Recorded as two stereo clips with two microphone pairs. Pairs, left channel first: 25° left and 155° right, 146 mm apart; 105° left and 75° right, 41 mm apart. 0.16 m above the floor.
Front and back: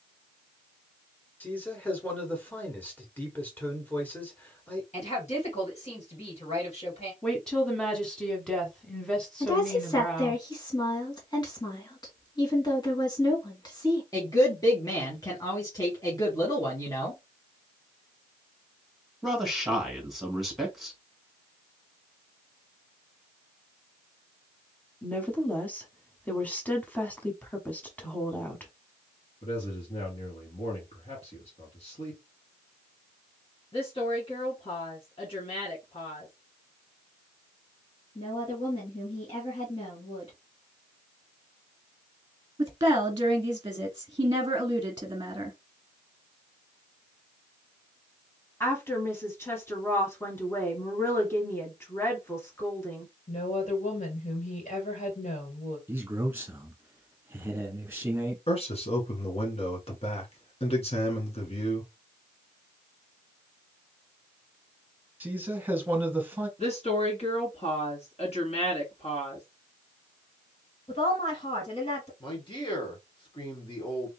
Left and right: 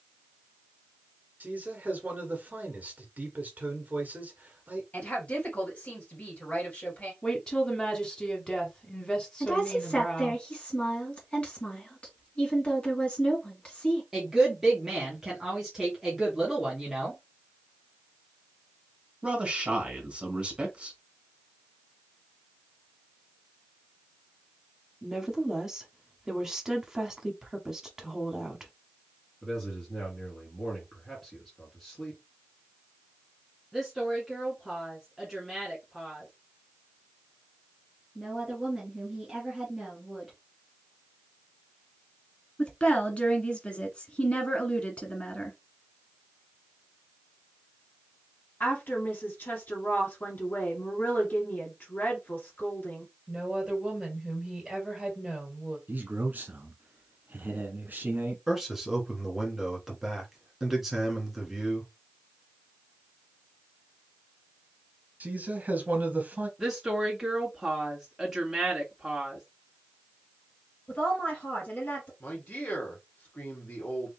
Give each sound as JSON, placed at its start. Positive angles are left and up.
{"t": 1.4, "sound": "a man speaking", "azimuth_deg": -45, "distance_m": 1.7}
{"t": 4.9, "sound": "a woman speaking", "azimuth_deg": 60, "distance_m": 3.0}
{"t": 7.2, "sound": "a woman speaking", "azimuth_deg": 100, "distance_m": 1.1}
{"t": 9.4, "sound": "a woman speaking", "azimuth_deg": 65, "distance_m": 1.9}
{"t": 14.1, "sound": "a woman speaking", "azimuth_deg": 0, "distance_m": 1.7}
{"t": 19.2, "sound": "a man speaking", "azimuth_deg": -60, "distance_m": 1.7}
{"t": 25.0, "sound": "a woman speaking", "azimuth_deg": -20, "distance_m": 1.0}
{"t": 29.4, "sound": "a man speaking", "azimuth_deg": 20, "distance_m": 2.0}
{"t": 33.7, "sound": "a woman speaking", "azimuth_deg": 10, "distance_m": 1.7}
{"t": 38.1, "sound": "a woman speaking", "azimuth_deg": 0, "distance_m": 1.9}
{"t": 42.6, "sound": "a woman speaking", "azimuth_deg": 150, "distance_m": 1.5}
{"t": 48.6, "sound": "a woman speaking", "azimuth_deg": 95, "distance_m": 2.0}
{"t": 53.3, "sound": "a woman speaking", "azimuth_deg": 5, "distance_m": 3.0}
{"t": 55.9, "sound": "a man speaking", "azimuth_deg": -80, "distance_m": 1.5}
{"t": 58.5, "sound": "a man speaking", "azimuth_deg": 10, "distance_m": 1.6}
{"t": 65.2, "sound": "a man speaking", "azimuth_deg": -80, "distance_m": 1.3}
{"t": 66.6, "sound": "a woman speaking", "azimuth_deg": 10, "distance_m": 2.5}
{"t": 70.9, "sound": "a woman speaking", "azimuth_deg": 70, "distance_m": 3.0}
{"t": 72.2, "sound": "a man speaking", "azimuth_deg": 75, "distance_m": 2.0}